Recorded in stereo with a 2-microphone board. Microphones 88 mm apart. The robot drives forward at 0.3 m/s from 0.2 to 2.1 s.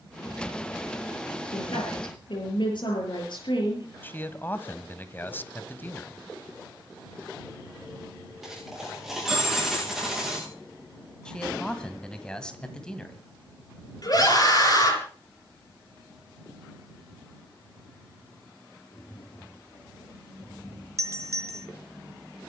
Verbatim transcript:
In fact, in Midsummer Night's Dream, She had often been a guest at the dinner. She had often been a guest at the dinner.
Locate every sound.
1.5 s a woman speaking: 65° left (ahead or behind), 6.5 m
4.0 s a man speaking: 25° left (ahead or behind), 1.4 m
8.4 s a dropped coin: 5° right (ahead or behind), 9.5 m
11.2 s a man speaking: 10° left (ahead or behind), 2.0 m
14.0 s a scream: 45° left (ahead or behind), 6.5 m
18.9 s tapping: 70° left (ahead or behind), 7 m
21.0 s a doorbell: 30° right (ahead or behind), 1.7 m